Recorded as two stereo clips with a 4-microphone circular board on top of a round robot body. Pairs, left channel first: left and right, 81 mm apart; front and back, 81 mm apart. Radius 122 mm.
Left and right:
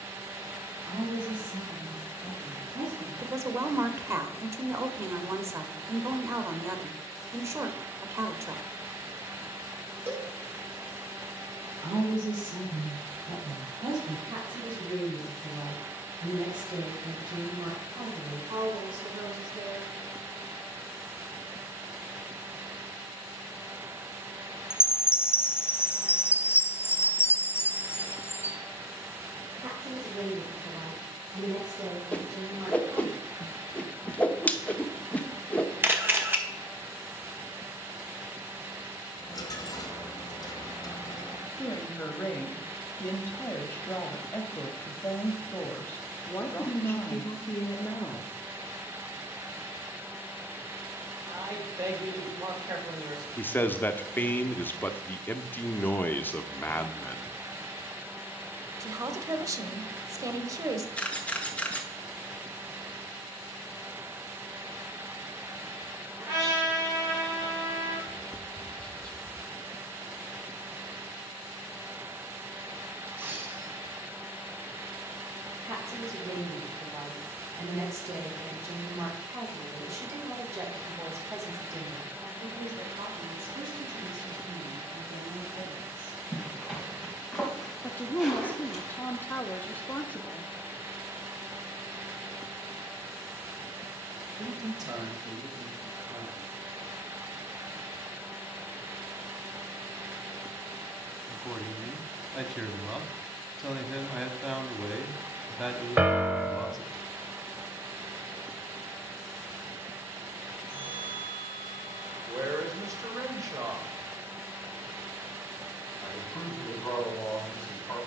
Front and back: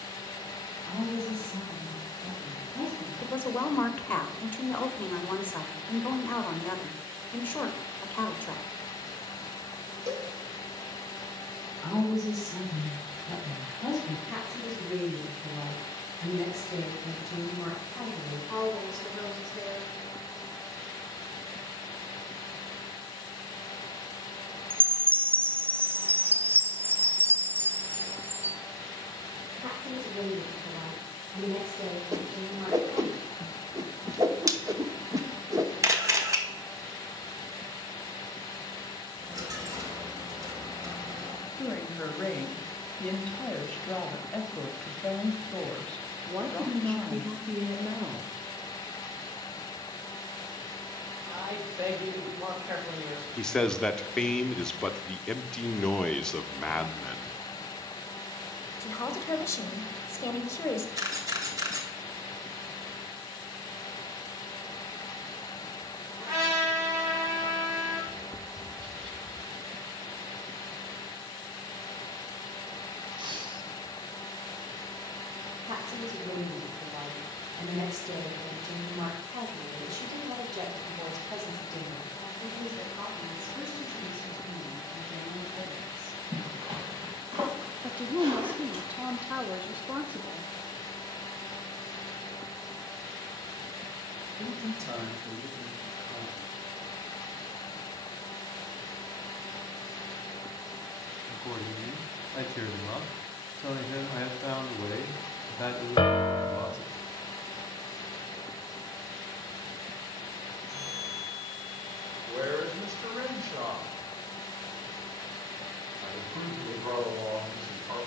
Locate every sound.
0.8 s a woman speaking: 110° right, 6.5 m
3.2 s a woman speaking: 55° right, 1.4 m
10.1 s a cowbell: 145° right, 2 m
11.8 s a woman speaking: 95° right, 5 m
14.2 s a woman speaking: 85° right, 4.5 m
18.5 s a woman speaking: 90° right, 6 m
24.7 s a chime: 130° left, 0.6 m
29.6 s a woman speaking: 125° right, 3 m
32.1 s a whoosh: 160° left, 1.0 m
35.8 s a camera shutter: 145° right, 1.6 m
39.1 s a dropped coin: 135° left, 2 m
41.6 s a woman speaking: 60° left, 1.4 m
46.3 s a woman speaking: 140° left, 1.4 m
51.3 s a man speaking: 125° right, 2.5 m
53.4 s a man speaking: 70° left, 1.0 m
58.8 s a woman speaking: 55° right, 1.3 m
61.0 s a camera shutter: 160° left, 1.7 m
66.2 s a trumpet: 125° right, 5 m
68.1 s tapping: 170° left, 1.3 m
73.1 s a dropped coin: 155° right, 1.6 m
75.6 s a woman speaking: 140° right, 3.5 m
82.4 s a woman speaking: 105° right, 5.5 m
86.3 s a zipper: 170° right, 3.5 m
87.8 s a woman speaking: 135° left, 1.1 m
94.4 s a man speaking: 125° right, 2.5 m
101.3 s a man speaking: 5° right, 1.3 m
106.0 s a piano: 25° right, 0.8 m
110.7 s a bell: 85° right, 6.5 m
112.3 s a man speaking: 135° right, 1.9 m
116.0 s a man speaking: 165° left, 3.5 m